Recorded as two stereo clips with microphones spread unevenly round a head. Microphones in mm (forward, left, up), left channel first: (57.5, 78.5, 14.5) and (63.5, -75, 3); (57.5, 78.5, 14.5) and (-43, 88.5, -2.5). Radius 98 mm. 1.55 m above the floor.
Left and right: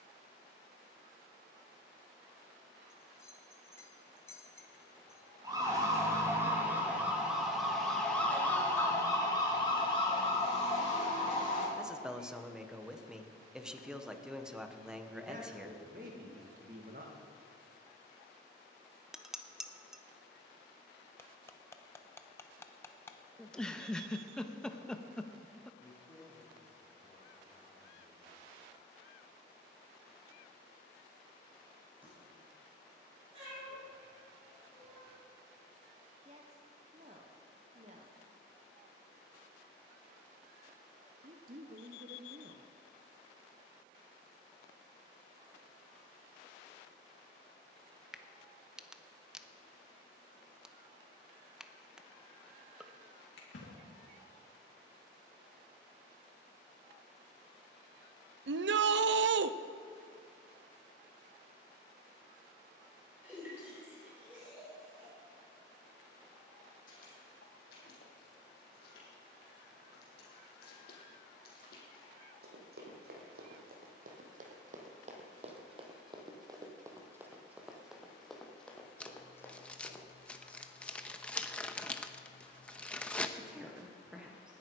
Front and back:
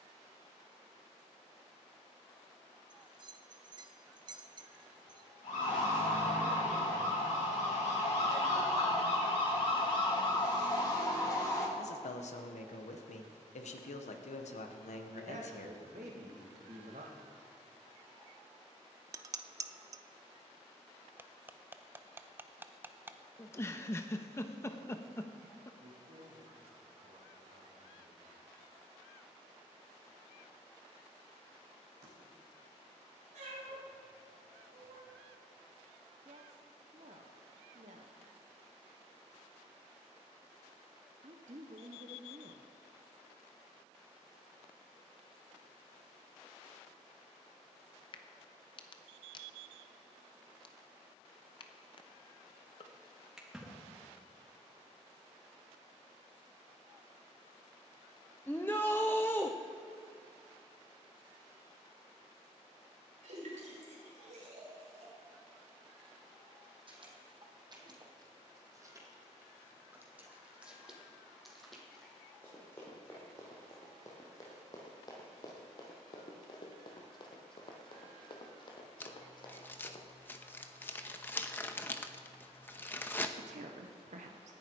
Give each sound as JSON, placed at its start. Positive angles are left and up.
{"t": 2.9, "sound": "a bell", "azimuth_deg": 155, "distance_m": 0.7}
{"t": 5.4, "sound": "a siren", "azimuth_deg": -20, "distance_m": 4.5}
{"t": 11.8, "sound": "a man speaking", "azimuth_deg": 0, "distance_m": 1.3}
{"t": 15.1, "sound": "a man speaking", "azimuth_deg": -140, "distance_m": 1.8}
{"t": 19.1, "sound": "dishes clattering", "azimuth_deg": 180, "distance_m": 0.5}
{"t": 21.2, "sound": "cutlery clinking", "azimuth_deg": 115, "distance_m": 0.6}
{"t": 23.4, "sound": "a giggle", "azimuth_deg": 15, "distance_m": 0.8}
{"t": 25.8, "sound": "a man speaking", "azimuth_deg": 170, "distance_m": 4.0}
{"t": 32.0, "sound": "typing on a keyboard", "azimuth_deg": -155, "distance_m": 4.5}
{"t": 33.3, "sound": "a cat meowing", "azimuth_deg": -155, "distance_m": 6.5}
{"t": 36.2, "sound": "a woman speaking", "azimuth_deg": -150, "distance_m": 1.0}
{"t": 41.2, "sound": "a woman speaking", "azimuth_deg": -140, "distance_m": 0.6}
{"t": 48.1, "sound": "a crack", "azimuth_deg": 0, "distance_m": 0.9}
{"t": 53.4, "sound": "a splash", "azimuth_deg": 90, "distance_m": 3.0}
{"t": 58.5, "sound": "a shout", "azimuth_deg": -85, "distance_m": 0.6}
{"t": 63.2, "sound": "a splash", "azimuth_deg": -170, "distance_m": 4.5}
{"t": 66.9, "sound": "footsteps", "azimuth_deg": 135, "distance_m": 4.0}
{"t": 72.4, "sound": "running footsteps", "azimuth_deg": -80, "distance_m": 3.5}
{"t": 79.0, "sound": "crumpling", "azimuth_deg": 25, "distance_m": 0.8}
{"t": 83.4, "sound": "a woman speaking", "azimuth_deg": -175, "distance_m": 0.9}